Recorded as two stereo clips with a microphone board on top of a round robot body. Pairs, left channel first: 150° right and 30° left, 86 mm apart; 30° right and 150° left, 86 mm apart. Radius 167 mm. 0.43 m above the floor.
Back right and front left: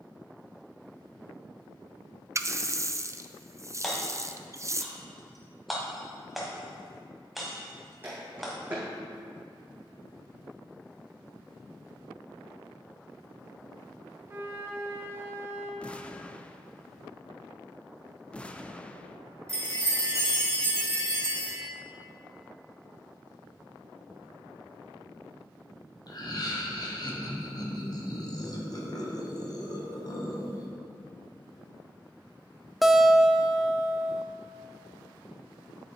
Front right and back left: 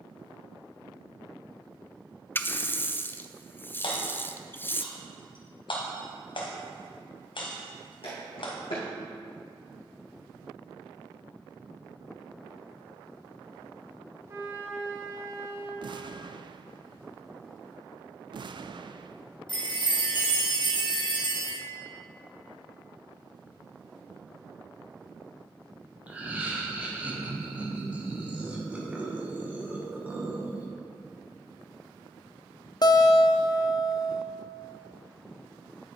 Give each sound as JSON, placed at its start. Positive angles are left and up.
{"t": 2.4, "sound": "a running tap", "azimuth_deg": 20, "distance_m": 0.6}
{"t": 3.8, "sound": "hammering", "azimuth_deg": -60, "distance_m": 0.9}
{"t": 8.0, "sound": "footsteps", "azimuth_deg": -40, "distance_m": 2.0}
{"t": 14.3, "sound": "a flute", "azimuth_deg": 95, "distance_m": 1.9}
{"t": 15.8, "sound": "an explosion", "azimuth_deg": 135, "distance_m": 0.5}
{"t": 19.5, "sound": "a chime", "azimuth_deg": -20, "distance_m": 3.0}
{"t": 26.1, "sound": "laughter", "azimuth_deg": -140, "distance_m": 2.0}
{"t": 32.8, "sound": "a guitar", "azimuth_deg": -55, "distance_m": 0.7}